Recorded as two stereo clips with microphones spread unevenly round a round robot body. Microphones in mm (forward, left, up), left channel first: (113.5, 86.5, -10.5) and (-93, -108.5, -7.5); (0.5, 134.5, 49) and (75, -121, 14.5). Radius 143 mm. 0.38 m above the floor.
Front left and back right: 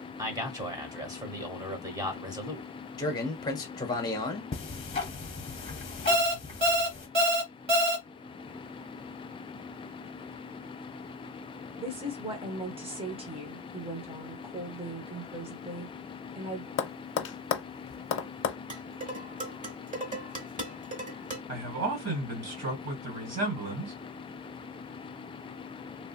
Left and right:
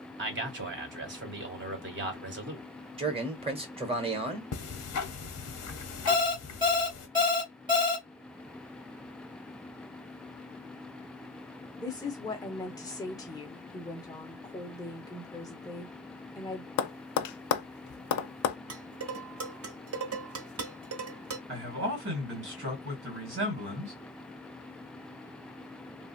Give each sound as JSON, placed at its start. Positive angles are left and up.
{"t": 0.2, "sound": "a man speaking", "azimuth_deg": -65, "distance_m": 1.3}
{"t": 3.0, "sound": "a man speaking", "azimuth_deg": -25, "distance_m": 1.2}
{"t": 4.5, "sound": "ticking", "azimuth_deg": 105, "distance_m": 1.2}
{"t": 6.1, "sound": "an alarm clock", "azimuth_deg": -145, "distance_m": 2.0}
{"t": 11.8, "sound": "a woman speaking", "azimuth_deg": 180, "distance_m": 0.8}
{"t": 16.8, "sound": "tapping", "azimuth_deg": 90, "distance_m": 0.6}
{"t": 18.7, "sound": "dishes clattering", "azimuth_deg": -75, "distance_m": 1.1}
{"t": 21.5, "sound": "a man speaking", "azimuth_deg": -115, "distance_m": 2.5}